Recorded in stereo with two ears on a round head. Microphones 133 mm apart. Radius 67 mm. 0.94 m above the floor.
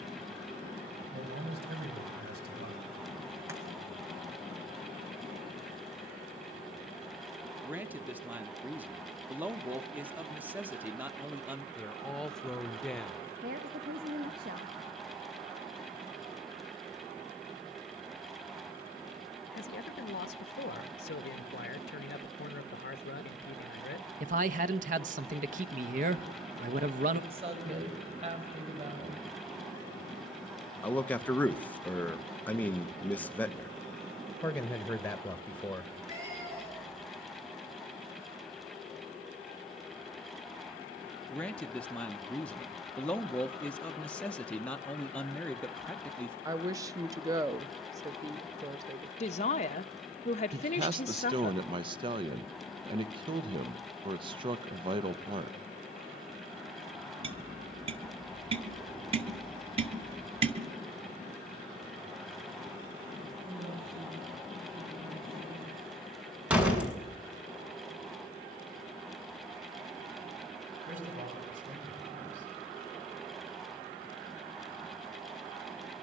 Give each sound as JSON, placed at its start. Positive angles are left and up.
{"t": 1.1, "sound": "a man speaking", "side_deg": -75, "distance_m": 4.5}
{"t": 3.5, "sound": "chopping", "side_deg": -20, "distance_m": 7.0}
{"t": 7.6, "sound": "a man speaking", "side_deg": -10, "distance_m": 1.0}
{"t": 11.8, "sound": "a man speaking", "side_deg": 5, "distance_m": 0.9}
{"t": 13.4, "sound": "a woman speaking", "side_deg": -65, "distance_m": 1.4}
{"t": 19.5, "sound": "a man speaking", "side_deg": 75, "distance_m": 0.8}
{"t": 24.2, "sound": "a man speaking", "side_deg": -55, "distance_m": 1.0}
{"t": 27.3, "sound": "a woman speaking", "side_deg": -40, "distance_m": 4.0}
{"t": 30.8, "sound": "a man speaking", "side_deg": 10, "distance_m": 0.8}
{"t": 34.4, "sound": "a man speaking", "side_deg": 10, "distance_m": 1.0}
{"t": 35.8, "sound": "a cat meowing", "side_deg": -20, "distance_m": 9.0}
{"t": 41.3, "sound": "a man speaking", "side_deg": 10, "distance_m": 0.7}
{"t": 46.5, "sound": "a woman speaking", "side_deg": -25, "distance_m": 0.8}
{"t": 49.2, "sound": "a man speaking", "side_deg": 50, "distance_m": 1.0}
{"t": 50.5, "sound": "a man speaking", "side_deg": -35, "distance_m": 0.9}
{"t": 57.2, "sound": "tapping", "side_deg": -40, "distance_m": 1.7}
{"t": 63.5, "sound": "a woman speaking", "side_deg": -80, "distance_m": 9.5}
{"t": 66.5, "sound": "a door slam", "side_deg": -10, "distance_m": 6.5}
{"t": 70.9, "sound": "a man speaking", "side_deg": -55, "distance_m": 9.0}